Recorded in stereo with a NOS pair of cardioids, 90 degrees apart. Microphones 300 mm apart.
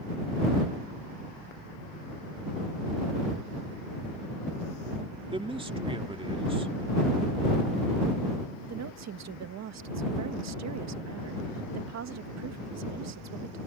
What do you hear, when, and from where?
5.3 s a man speaking: 15° right
8.7 s a woman speaking: 60° right